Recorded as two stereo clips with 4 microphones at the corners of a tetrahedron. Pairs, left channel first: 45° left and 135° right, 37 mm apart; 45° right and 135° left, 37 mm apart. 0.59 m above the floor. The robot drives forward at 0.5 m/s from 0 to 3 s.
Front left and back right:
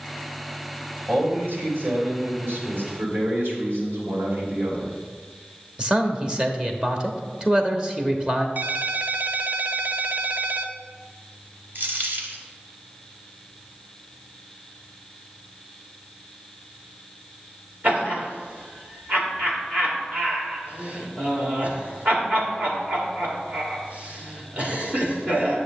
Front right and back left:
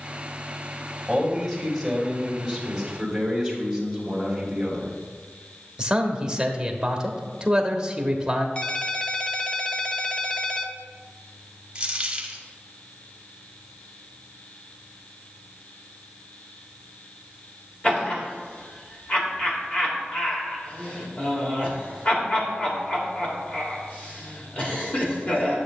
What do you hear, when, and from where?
1.1 s a man speaking: 120° right, 3 m; by 4.9 s 135° right, 3.5 m
5.8 s a man speaking: 170° right, 1.0 m
8.6 s a ringtone: 105° right, 0.6 m
11.8 s a dropped coin: 160° right, 1.1 m
17.8 s laughter: 90° right, 2.5 m